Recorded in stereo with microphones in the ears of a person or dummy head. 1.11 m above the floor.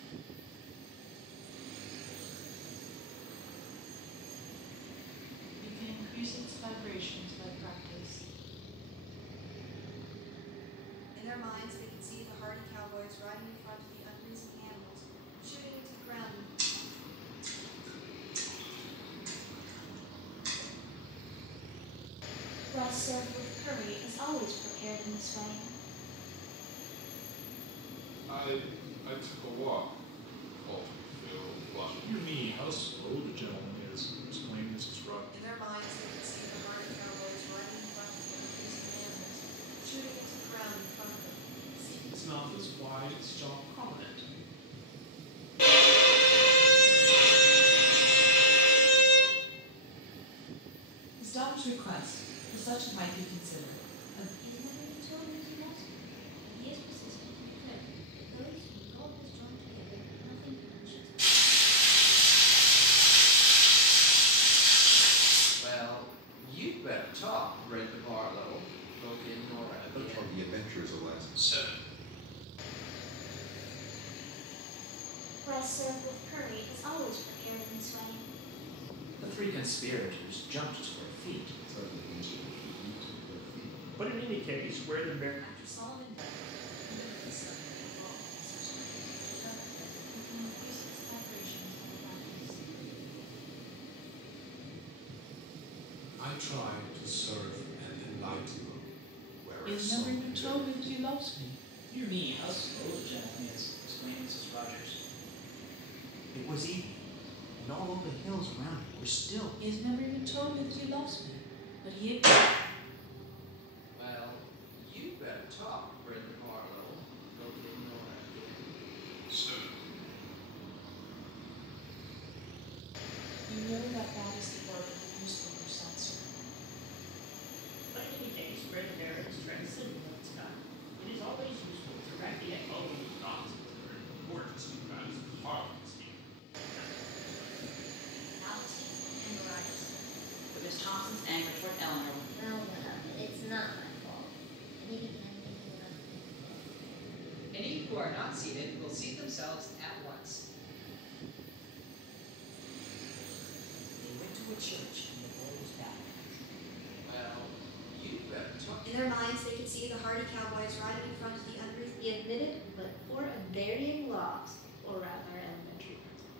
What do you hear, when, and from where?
5.6 s a woman speaking: 10° right (ahead or behind), 0.6 m
11.2 s a woman speaking: 45° right (ahead or behind), 0.7 m
16.6 s a splash: 55° right (ahead or behind), 0.6 m
22.7 s a woman speaking: 40° right (ahead or behind), 1.0 m
28.3 s a man speaking: 60° right (ahead or behind), 1.4 m
32.0 s a man speaking: 80° right, 0.6 m
35.3 s a woman speaking: 60° right (ahead or behind), 1.2 m
42.1 s a woman speaking: 20° right (ahead or behind), 0.6 m
45.6 s a violin: 45° left (ahead or behind), 0.8 m
51.2 s a woman speaking: 35° left (ahead or behind), 1.1 m
54.4 s a woman speaking: 65° right (ahead or behind), 1.0 m
61.2 s frying: 50° right (ahead or behind), 1.6 m
65.6 s a woman speaking: 15° left (ahead or behind), 0.6 m
69.9 s a man speaking: 55° right (ahead or behind), 1.1 m
71.3 s a man speaking: 60° right (ahead or behind), 1.1 m
75.5 s a woman speaking: 70° right (ahead or behind), 1.3 m
79.2 s a man speaking: 10° left (ahead or behind), 0.7 m
81.7 s a man speaking: 55° right (ahead or behind), 1.6 m
84.0 s a man speaking: 15° right (ahead or behind), 0.5 m
85.4 s a woman speaking: 60° right (ahead or behind), 1.2 m
90.1 s a woman speaking: 65° right (ahead or behind), 1.1 m
96.2 s a man speaking: 40° right (ahead or behind), 0.7 m
99.7 s a woman speaking: 10° right (ahead or behind), 0.5 m
101.9 s a man speaking: 60° right (ahead or behind), 1.6 m
106.3 s a man speaking: 10° left (ahead or behind), 0.5 m
109.6 s a woman speaking: 65° right (ahead or behind), 0.8 m
112.2 s a gunshot: 80° right, 1.0 m
113.9 s a woman speaking: 45° right (ahead or behind), 1.1 m
119.3 s a man speaking: 65° right (ahead or behind), 1.1 m
123.5 s a woman speaking: 10° left (ahead or behind), 0.9 m
127.9 s a man speaking: 40° right (ahead or behind), 1.4 m
132.7 s a man speaking: 15° right (ahead or behind), 0.7 m
138.4 s a woman speaking: 60° right (ahead or behind), 1.4 m
140.5 s a woman speaking: 40° left (ahead or behind), 0.6 m
142.3 s a woman speaking: 10° left (ahead or behind), 0.9 m
147.5 s a woman speaking: centre (ahead or behind), 0.9 m
154.0 s a man speaking: 50° right (ahead or behind), 0.6 m
157.0 s a woman speaking: 60° right (ahead or behind), 1.5 m
158.8 s a woman speaking: 45° left (ahead or behind), 0.9 m
162.0 s a woman speaking: 35° left (ahead or behind), 0.7 m